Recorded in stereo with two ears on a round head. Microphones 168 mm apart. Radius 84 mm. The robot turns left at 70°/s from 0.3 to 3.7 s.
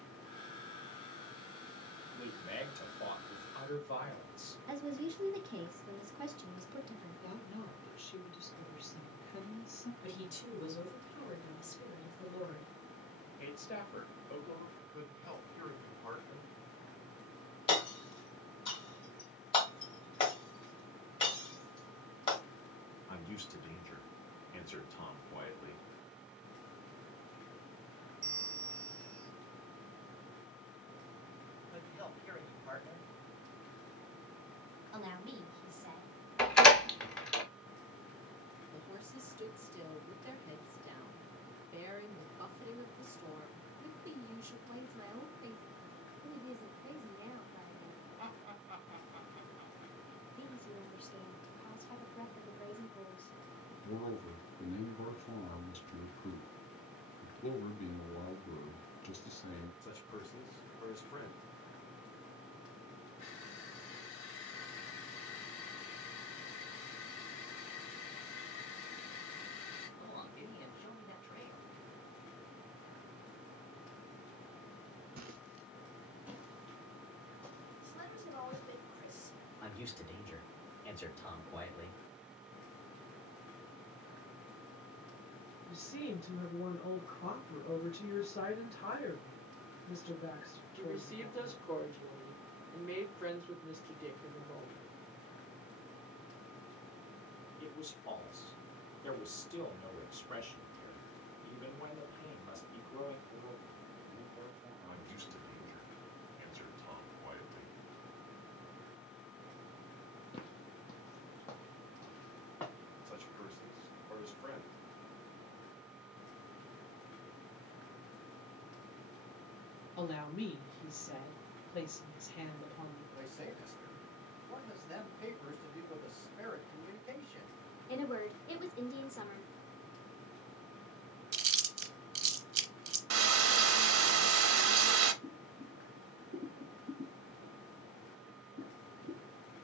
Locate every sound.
2.1 s a man speaking: 170° left, 1.8 m; by 4.6 s 60° left, 1.8 m
4.7 s a woman speaking: 25° right (ahead or behind), 0.8 m
7.2 s a woman speaking: 30° left (ahead or behind), 1.5 m
10.0 s a woman speaking: 35° left (ahead or behind), 2.5 m
13.4 s a woman speaking: 40° left (ahead or behind), 1.1 m
14.8 s a man speaking: 15° left (ahead or behind), 3 m
17.7 s hammering: 30° left (ahead or behind), 1.6 m
23.1 s a man speaking: 20° left (ahead or behind), 1.0 m
28.2 s a bell: 35° right (ahead or behind), 0.9 m
31.6 s a man speaking: 10° left (ahead or behind), 3 m
34.9 s a woman speaking: 25° right (ahead or behind), 2.5 m
36.4 s a door slam: 5° left (ahead or behind), 0.8 m
38.7 s a woman speaking: 15° right (ahead or behind), 0.9 m
44.7 s a woman speaking: 20° right (ahead or behind), 0.7 m
48.2 s laughter: 30° right (ahead or behind), 1.2 m
50.3 s a woman speaking: 10° left (ahead or behind), 0.8 m
53.8 s a man speaking: 35° left (ahead or behind), 1.0 m
59.8 s a man speaking: 20° left (ahead or behind), 1.4 m
63.2 s crushing: 70° left (ahead or behind), 1.1 m
70.0 s a man speaking: 45° left (ahead or behind), 2.0 m
75.2 s footsteps: 50° right (ahead or behind), 0.5 m; by 78.7 s 15° left (ahead or behind), 2 m
77.8 s a woman speaking: 10° left (ahead or behind), 3 m
79.6 s a man speaking: 10° left (ahead or behind), 2.5 m
85.7 s a woman speaking: 35° left (ahead or behind), 1.6 m
90.8 s a woman speaking: 10° left (ahead or behind), 2.5 m
97.6 s a man speaking: 15° left (ahead or behind), 3 m
103.3 s a man speaking: 10° right (ahead or behind), 1.7 m
104.9 s a man speaking: 15° right (ahead or behind), 1.8 m
110.3 s footsteps: 30° left (ahead or behind), 0.7 m; by 112.7 s 5° left (ahead or behind), 1.9 m
113.0 s a man speaking: 5° right (ahead or behind), 1.9 m
120.0 s a woman speaking: 55° left (ahead or behind), 1.9 m
123.1 s a man speaking: 10° right (ahead or behind), 2.5 m
127.9 s a woman speaking: 15° left (ahead or behind), 0.7 m
131.3 s chewing: 85° right, 0.7 m
133.1 s frying: 80° right, 0.6 m
135.2 s boiling: 65° right (ahead or behind), 0.8 m